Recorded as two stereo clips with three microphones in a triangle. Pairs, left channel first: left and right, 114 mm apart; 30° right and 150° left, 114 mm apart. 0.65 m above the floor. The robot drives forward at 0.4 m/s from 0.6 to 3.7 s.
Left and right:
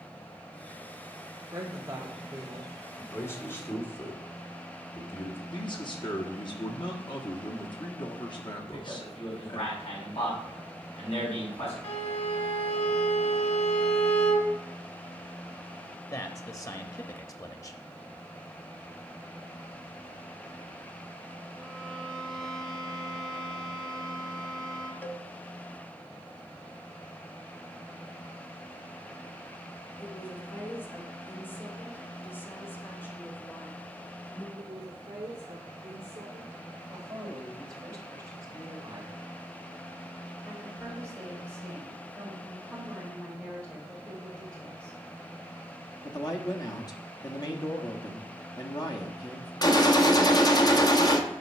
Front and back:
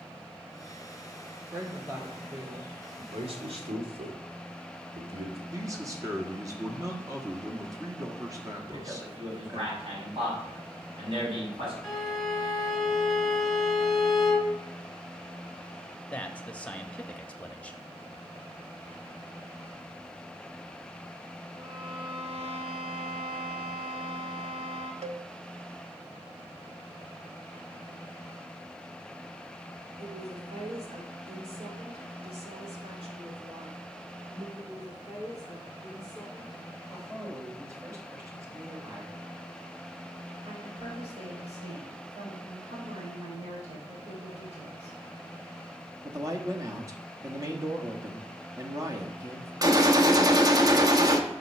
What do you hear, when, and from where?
1.5 s a woman speaking: 145° right, 2 m; by 2.8 s 155° right, 2.5 m
3.0 s a man speaking: 150° left, 1.7 m; by 5.4 s 155° left, 1.9 m
5.5 s a man speaking: 105° left, 1.4 m
8.6 s a man speaking: 115° left, 5.5 m
11.8 s a violin: 55° left, 1.4 m
16.1 s a man speaking: 40° left, 1.0 m
21.6 s a violin: straight behind, 1.4 m
25.0 s a cowbell: 165° left, 0.9 m
30.0 s a woman speaking: 160° left, 2 m
34.5 s a woman speaking: 125° right, 1.6 m
36.9 s a man speaking: 150° right, 3 m
40.4 s a woman speaking: 170° left, 3.5 m
46.0 s a man speaking: 115° left, 1.1 m
49.6 s a gunshot: 115° left, 0.9 m